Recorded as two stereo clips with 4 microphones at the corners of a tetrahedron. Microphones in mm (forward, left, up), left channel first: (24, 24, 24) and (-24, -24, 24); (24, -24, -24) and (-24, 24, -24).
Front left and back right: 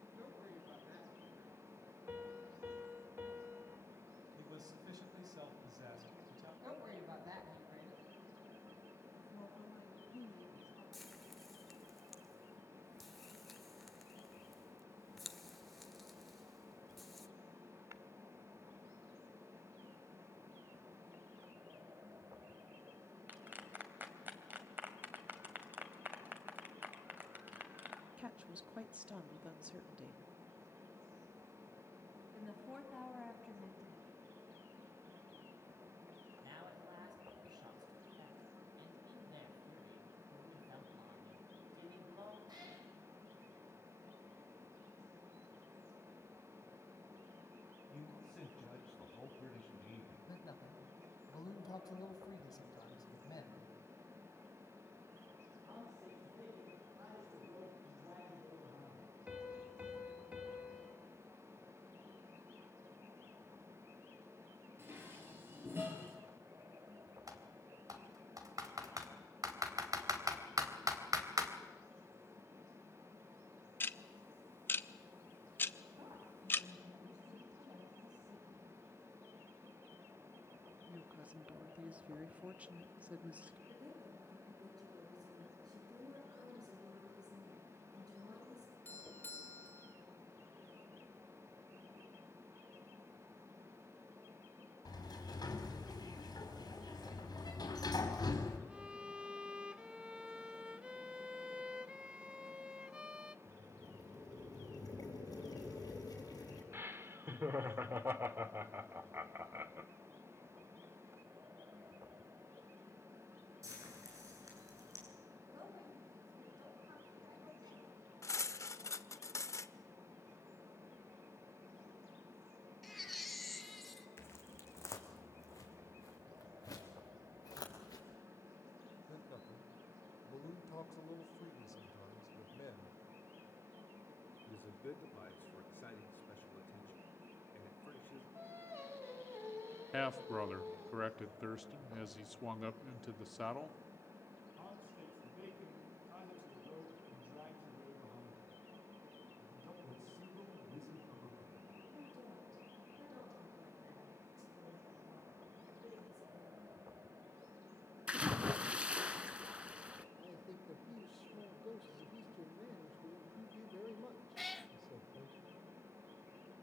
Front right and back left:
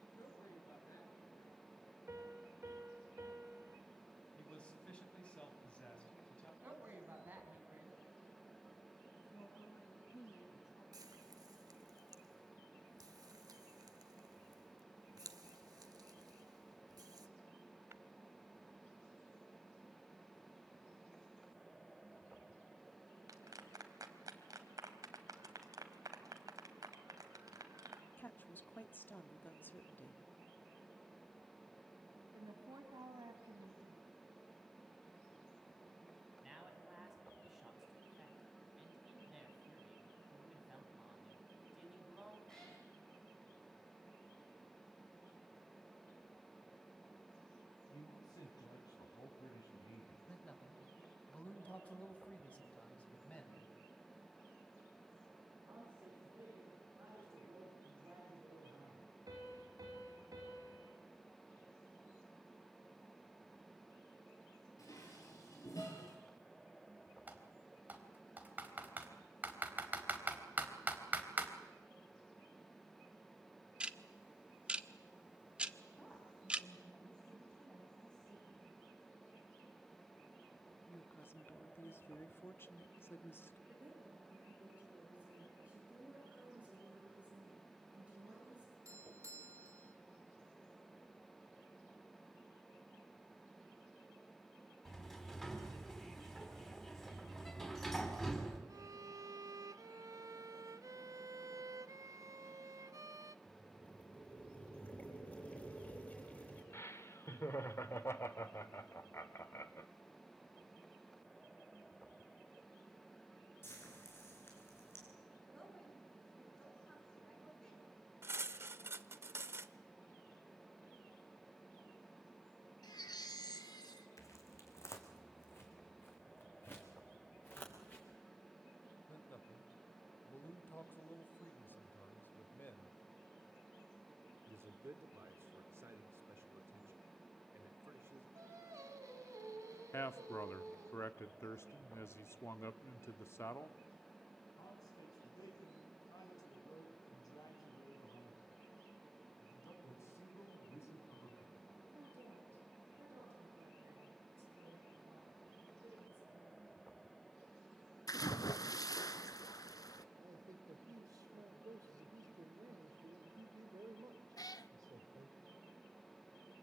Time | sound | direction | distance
0.2 | a woman speaking | 80° right | 7 m
2.1 | a piano | 175° left | 2 m
4.4 | a man speaking | 120° right | 4 m
6.6 | a woman speaking | 160° right | 5 m
9.2 | a woman speaking | 5° right | 6 m
10.9 | frying | 135° left | 1.4 m
17.9 | tapping | 175° right | 0.9 m
23.3 | a clap | 165° left | 2.5 m
28.2 | a woman speaking | 75° right | 1.0 m
32.3 | a woman speaking | 140° left | 3 m
36.4 | a man speaking | 140° right | 4.5 m
42.5 | a cat meowing | 125° right | 6 m
47.9 | a man speaking | 35° right | 3 m
50.3 | a man speaking | 25° left | 4 m
55.7 | a man speaking | 165° right | 8 m
59.3 | a piano | 160° left | 5 m
64.8 | dishes clattering | 80° right | 7.5 m
67.3 | typing on a keyboard | 160° right | 3 m
73.8 | ticking | 70° left | 1.0 m
76.0 | a woman speaking | 120° right | 5 m
80.9 | a woman speaking | 75° right | 0.9 m
83.7 | a woman speaking | 155° right | 10 m
88.8 | a doorbell | 100° left | 3 m
94.8 | a sliding door | 40° left | 4 m
98.7 | a violin | 155° left | 0.5 m
103.5 | boiling | 20° left | 7.5 m
106.7 | laughter | 85° right | 1.6 m
113.6 | frying | 100° right | 7.5 m
115.4 | a woman speaking | 125° right | 6.5 m
118.2 | cutlery clinking | 85° left | 1.0 m
122.8 | a baby crying | 45° right | 2 m
124.2 | footsteps | 10° right | 2.5 m
129.1 | a man speaking | 15° left | 2 m
134.5 | a man speaking | 95° left | 1.9 m
138.3 | singing | 175° left | 3.5 m
139.9 | a man speaking | 50° right | 1.0 m
144.6 | a man speaking | 70° right | 5.5 m
149.8 | a man speaking | 90° right | 5.5 m
151.9 | a woman speaking | 170° right | 10 m
158.1 | a splash | 65° right | 1.1 m
160.2 | a man speaking | 130° left | 1.9 m
164.4 | a cat meowing | 45° right | 0.5 m